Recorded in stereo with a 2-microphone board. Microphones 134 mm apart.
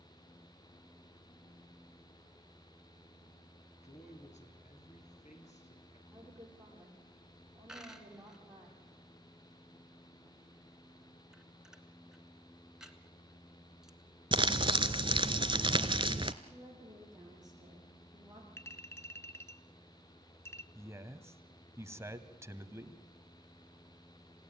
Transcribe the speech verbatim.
Joy was in every face today. I have a good father, only I did not lie. He led the way down the stair. We walked. Yes, he said timidly.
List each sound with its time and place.
3.8 s a man speaking: 60° left (ahead or behind), 5 m
6.1 s a woman speaking: 10° right (ahead or behind), 9 m
7.7 s a dropped coin: 5° right (ahead or behind), 1.4 m
14.3 s crumpling: 40° right (ahead or behind), 0.9 m
16.4 s a woman speaking: 10° right (ahead or behind), 6.5 m
18.6 s a clink: 20° left (ahead or behind), 0.7 m
20.8 s a man speaking: 20° right (ahead or behind), 1.1 m